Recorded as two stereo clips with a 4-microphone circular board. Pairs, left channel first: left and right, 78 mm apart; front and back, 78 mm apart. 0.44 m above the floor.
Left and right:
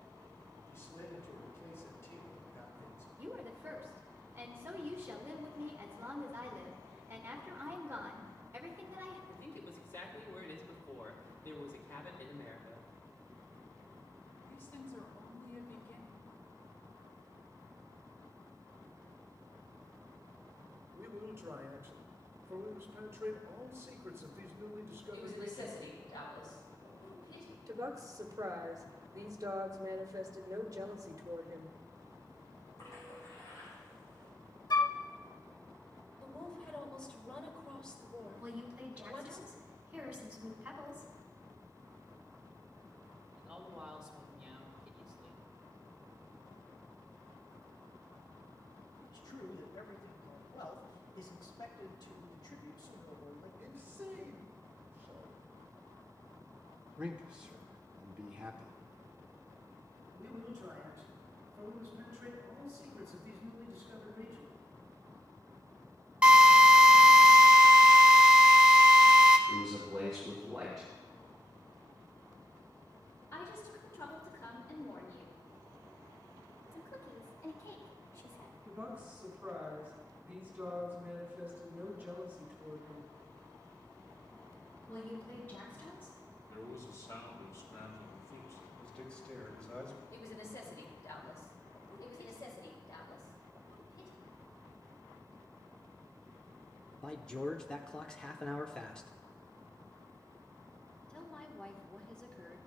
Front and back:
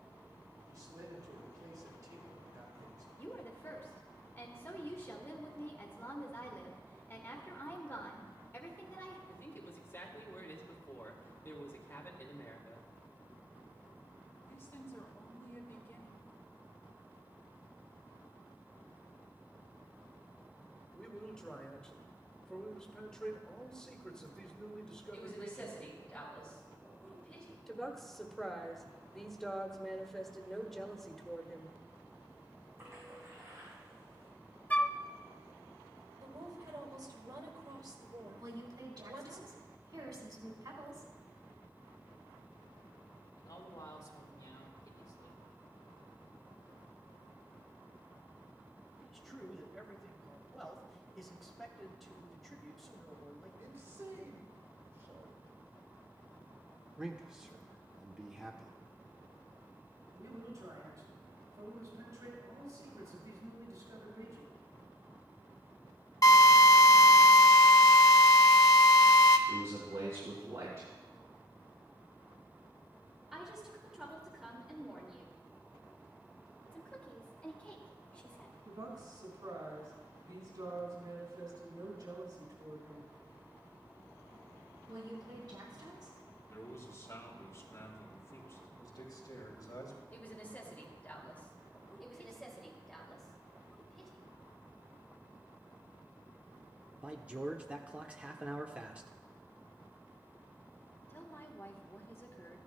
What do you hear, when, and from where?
0.7 s a man speaking: 145° left, 3.5 m
3.2 s a woman speaking: 45° right, 1.2 m
9.3 s a man speaking: 45° left, 2 m
14.5 s a woman speaking: 40° left, 1.6 m
20.9 s a man speaking: 75° right, 1.4 m
25.1 s a woman speaking: 80° left, 4.5 m
27.7 s a woman speaking: 85° right, 1.1 m
32.8 s a splash: 135° left, 5 m
34.7 s a flute: 70° left, 0.6 m
36.2 s a woman speaking: 165° left, 1.7 m
38.4 s a woman speaking: 160° right, 3.5 m
43.4 s a man speaking: 10° right, 1.8 m
49.0 s a man speaking: 90° left, 2 m
53.6 s a man speaking: 140° right, 1.9 m
57.0 s a man speaking: 130° right, 0.9 m
60.1 s a man speaking: 160° right, 3 m
66.2 s a drill: 15° right, 1.1 m
69.5 s a man speaking: straight behind, 3 m
73.3 s a woman speaking: 100° left, 1.8 m
76.7 s a woman speaking: 70° left, 1.8 m
78.7 s a woman speaking: 155° right, 3.5 m
84.9 s a woman speaking: 155° left, 3 m
86.5 s a man speaking: 45° left, 2 m
88.8 s a man speaking: 15° left, 2.5 m
90.1 s a woman speaking: 60° left, 2 m
92.0 s a woman speaking: 90° left, 2 m
97.0 s a man speaking: 150° left, 0.9 m
101.1 s a woman speaking: 20° left, 1.2 m